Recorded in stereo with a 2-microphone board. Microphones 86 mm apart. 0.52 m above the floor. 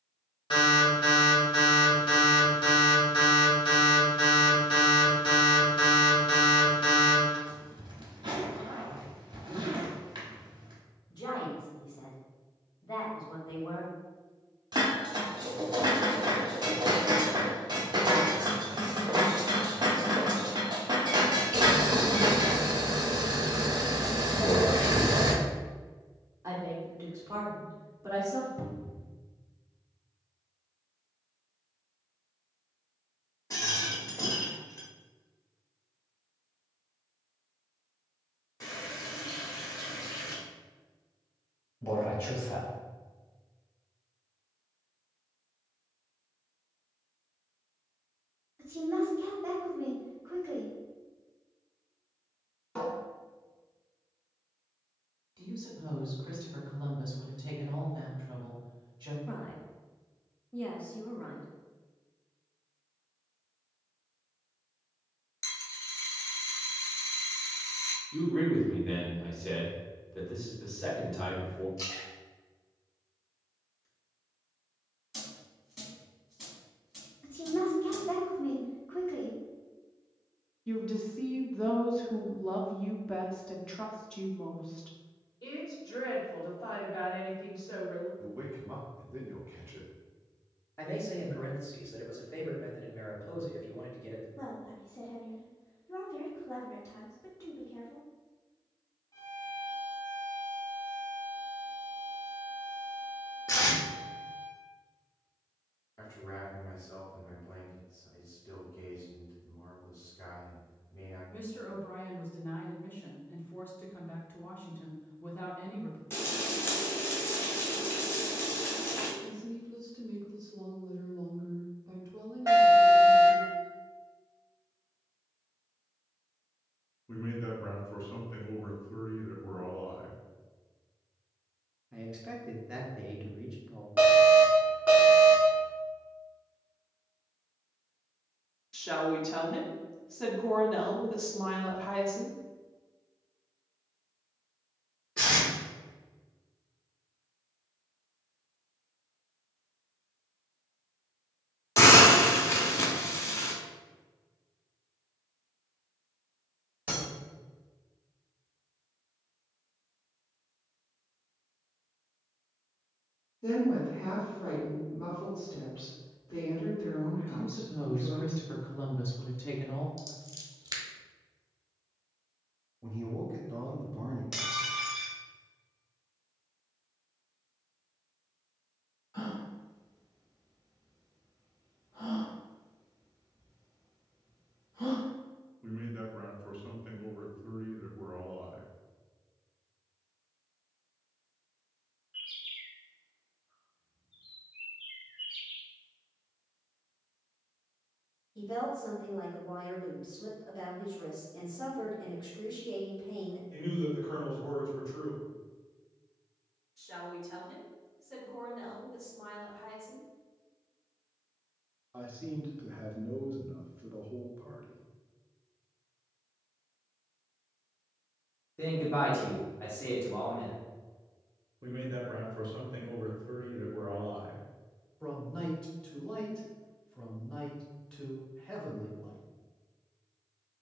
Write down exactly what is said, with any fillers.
Giants, he said. That was what they were. I beg the Duke's pardon, but I saw... Borrachuza. But you must come back with me, quickly. Do you suppose Christopher Columbus would have taken all that trouble just... Right. Yes, you were right. You agree with me, then, I said, that this is the second time in four... But you must come back with me, quickly. You've deceived those who love you best and trust you most. It's dreadful to fight about anything so rel- You'll wake him up, and then you'll catch it. I may say in parentheses that it was a favorite method in Mariposa if you wanted to get at the... Well, Bunny, said Henrietta, you are very clever at times, but do be careful. After wrapping myself in my blankets, I still gazed into the marvelous sky. May I... Mister O'Brien was denied admission and forced to come back to Washington without any reply. It is needless to make this long letter longer by dwelling on the... We made that run for something over thirty that were alive. I expected that day to reach Paul. Shall we tell him? Said Coronel with a smile at Hyacinth. Then with half-frightened, muffled steps, they entered their own house. Do you suppose Christopher Columbus would have taken all... When he awoke at dawn, the barn... We made that run for something over thirty that were alive. He felt something like a wire loop slip about his wrist and suffered an excruciating pain. He knew that the colonel's words were true. Shall we tell him? Said Coronel with a smile at Hyacinth. I seemed to have nose enough for the whole party. Saying goodbye to you, I say it to all men. We made that run for something over thirty that were alive. From night to light, from night to heavenly light.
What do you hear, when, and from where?
0.5 s an alarm: 75° left (ahead or behind), 2.0 m
7.5 s a zipper: 70° right (ahead or behind), 1.2 m
11.1 s a woman speaking: 60° left (ahead or behind), 1.8 m
14.7 s dishes clattering: 50° right (ahead or behind), 0.7 m
21.5 s boiling: 50° right (ahead or behind), 0.6 m
24.3 s a man speaking: 10° right (ahead or behind), 1.5 m
26.4 s a woman speaking: 30° right (ahead or behind), 1.0 m
28.6 s a cupboard door: 35° right (ahead or behind), 0.6 m
33.5 s a rattle: 40° left (ahead or behind), 0.7 m
38.6 s a running tap: 45° left (ahead or behind), 1.1 m
41.8 s a man speaking: 35° left (ahead or behind), 1.5 m
48.6 s a woman speaking: 30° right (ahead or behind), 1.3 m
52.8 s a cupboard door: 15° left (ahead or behind), 1.3 m
55.4 s a woman speaking: 60° right (ahead or behind), 1.3 m
59.3 s a woman speaking: 20° left (ahead or behind), 0.6 m
65.4 s a dropped coin: 35° left (ahead or behind), 0.5 m
68.1 s a man speaking: 5° left (ahead or behind), 1.1 m
71.8 s a splash: 40° left (ahead or behind), 1.4 m
75.1 s a dropped coin: 5° right (ahead or behind), 1.3 m
77.2 s a woman speaking: 25° left (ahead or behind), 0.9 m
80.7 s a woman speaking: 10° left (ahead or behind), 0.6 m
85.4 s a woman speaking: 55° left (ahead or behind), 1.6 m
88.2 s a man speaking: 30° right (ahead or behind), 0.8 m
90.8 s a man speaking: 30° left (ahead or behind), 1.3 m
94.4 s a woman speaking: 40° left (ahead or behind), 0.8 m
99.1 s a violin: 50° left (ahead or behind), 1.0 m
103.5 s tape being pulled: 40° left (ahead or behind), 0.8 m
106.0 s a man speaking: 45° left (ahead or behind), 1.8 m
111.3 s a woman speaking: 25° left (ahead or behind), 0.8 m
116.1 s frying: 25° left (ahead or behind), 0.9 m
119.2 s a woman speaking: 40° right (ahead or behind), 1.0 m
122.5 s an alarm: 35° right (ahead or behind), 1.5 m
127.1 s a man speaking: 35° left (ahead or behind), 0.9 m
131.9 s a man speaking: 5° right (ahead or behind), 0.7 m
134.0 s an alarm: 15° right (ahead or behind), 1.4 m
138.7 s a woman speaking: 10° left (ahead or behind), 0.8 m
145.2 s tape being pulled: 10° left (ahead or behind), 1.4 m
151.8 s a hiss: 35° left (ahead or behind), 0.6 m
156.9 s breaking glass: 20° right (ahead or behind), 1.4 m
163.4 s a woman speaking: 45° left (ahead or behind), 1.2 m
167.3 s a woman speaking: 25° left (ahead or behind), 0.7 m
170.0 s scissors: 45° right (ahead or behind), 0.6 m
172.8 s a man speaking: 30° right (ahead or behind), 0.9 m
174.3 s dishes clattering: centre (ahead or behind), 0.7 m
179.1 s a gasp: 45° left (ahead or behind), 1.3 m
185.6 s a man speaking: 10° right (ahead or behind), 0.8 m
192.1 s a bird: 5° right (ahead or behind), 1.2 m
198.3 s a woman speaking: 60° left (ahead or behind), 1.8 m
203.5 s a man speaking: 50° left (ahead or behind), 1.8 m
206.8 s a woman speaking: centre (ahead or behind), 1.6 m
211.9 s a man speaking: 20° right (ahead or behind), 0.7 m
218.6 s a man speaking: 25° left (ahead or behind), 1.0 m
221.6 s a man speaking: 50° right (ahead or behind), 0.9 m
225.0 s a man speaking: 10° left (ahead or behind), 1.1 m